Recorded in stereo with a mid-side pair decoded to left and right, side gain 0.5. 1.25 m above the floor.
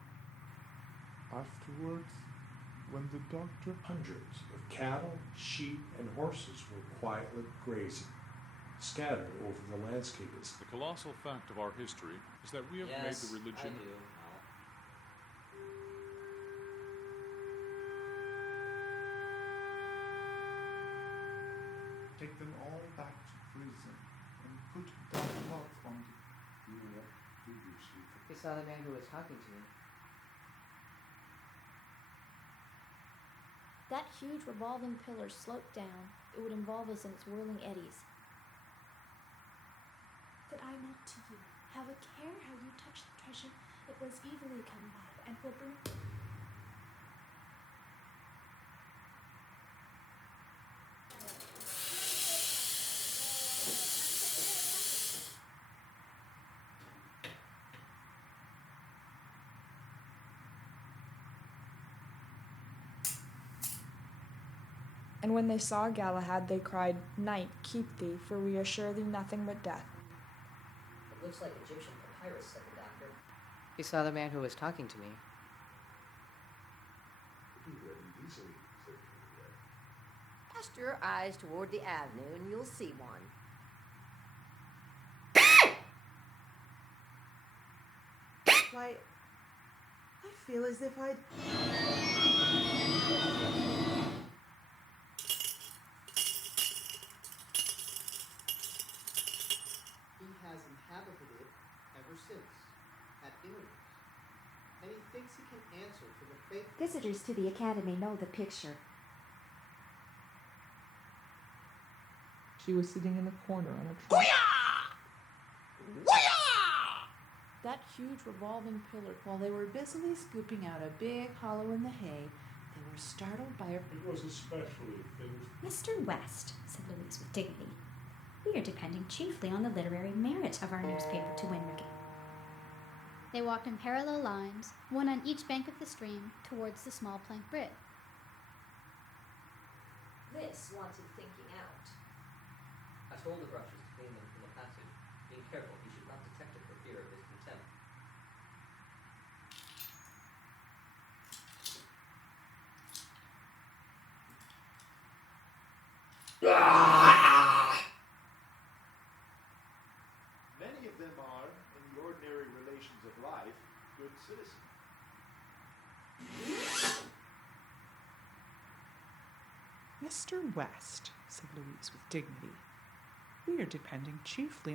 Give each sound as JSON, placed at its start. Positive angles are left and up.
{"t": 1.3, "sound": "a man speaking", "azimuth_deg": -30, "distance_m": 0.6}
{"t": 3.8, "sound": "a man speaking", "azimuth_deg": -5, "distance_m": 1.9}
{"t": 10.6, "sound": "a man speaking", "azimuth_deg": 15, "distance_m": 0.7}
{"t": 12.8, "sound": "a man speaking", "azimuth_deg": 25, "distance_m": 4.0}
{"t": 15.5, "sound": "a flute", "azimuth_deg": 65, "distance_m": 2.5}
{"t": 22.2, "sound": "a man speaking", "azimuth_deg": 60, "distance_m": 2.0}
{"t": 25.1, "sound": "an explosion", "azimuth_deg": 10, "distance_m": 0.8}
{"t": 26.7, "sound": "a man speaking", "azimuth_deg": 55, "distance_m": 2.5}
{"t": 28.3, "sound": "a man speaking", "azimuth_deg": 50, "distance_m": 1.2}
{"t": 33.9, "sound": "a woman speaking", "azimuth_deg": 30, "distance_m": 1.2}
{"t": 40.5, "sound": "a woman speaking", "azimuth_deg": 10, "distance_m": 1.8}
{"t": 45.9, "sound": "a thud", "azimuth_deg": 10, "distance_m": 1.7}
{"t": 51.1, "sound": "a hiss", "azimuth_deg": 30, "distance_m": 1.5}
{"t": 56.8, "sound": "a drawer", "azimuth_deg": 40, "distance_m": 4.0}
{"t": 63.0, "sound": "a camera shutter", "azimuth_deg": 15, "distance_m": 4.5}
{"t": 65.2, "sound": "a woman speaking", "azimuth_deg": 10, "distance_m": 0.8}
{"t": 71.1, "sound": "a man speaking", "azimuth_deg": 25, "distance_m": 4.5}
{"t": 73.8, "sound": "a man speaking", "azimuth_deg": 40, "distance_m": 0.6}
{"t": 77.5, "sound": "a man speaking", "azimuth_deg": 20, "distance_m": 4.5}
{"t": 80.5, "sound": "a woman speaking", "azimuth_deg": -25, "distance_m": 0.9}
{"t": 85.3, "sound": "a drill", "azimuth_deg": -25, "distance_m": 0.6}
{"t": 88.7, "sound": "a woman speaking", "azimuth_deg": 10, "distance_m": 1.0}
{"t": 91.3, "sound": "a phone ringing", "azimuth_deg": 15, "distance_m": 2.5}
{"t": 95.2, "sound": "a clink", "azimuth_deg": -70, "distance_m": 0.6}
{"t": 100.2, "sound": "a man speaking", "azimuth_deg": 5, "distance_m": 3.5}
{"t": 106.8, "sound": "a woman speaking", "azimuth_deg": 25, "distance_m": 0.9}
{"t": 112.6, "sound": "a woman speaking", "azimuth_deg": -40, "distance_m": 0.5}
{"t": 114.1, "sound": "a shout", "azimuth_deg": 50, "distance_m": 1.0}
{"t": 117.6, "sound": "a woman speaking", "azimuth_deg": -40, "distance_m": 0.6}
{"t": 119.2, "sound": "a woman speaking", "azimuth_deg": -45, "distance_m": 1.5}
{"t": 123.9, "sound": "a man speaking", "azimuth_deg": 35, "distance_m": 4.5}
{"t": 125.6, "sound": "a woman speaking", "azimuth_deg": 45, "distance_m": 1.5}
{"t": 130.8, "sound": "a guitar", "azimuth_deg": 40, "distance_m": 3.5}
{"t": 133.3, "sound": "a woman speaking", "azimuth_deg": 45, "distance_m": 0.8}
{"t": 140.3, "sound": "a woman speaking", "azimuth_deg": 40, "distance_m": 3.5}
{"t": 143.1, "sound": "a man speaking", "azimuth_deg": 50, "distance_m": 3.5}
{"t": 149.5, "sound": "keys jangling", "azimuth_deg": 45, "distance_m": 1.5}
{"t": 156.4, "sound": "a scream", "azimuth_deg": 40, "distance_m": 3.5}
{"t": 160.5, "sound": "a man speaking", "azimuth_deg": 70, "distance_m": 3.5}
{"t": 166.2, "sound": "a zipper", "azimuth_deg": 15, "distance_m": 2.5}
{"t": 170.0, "sound": "a woman speaking", "azimuth_deg": -20, "distance_m": 0.6}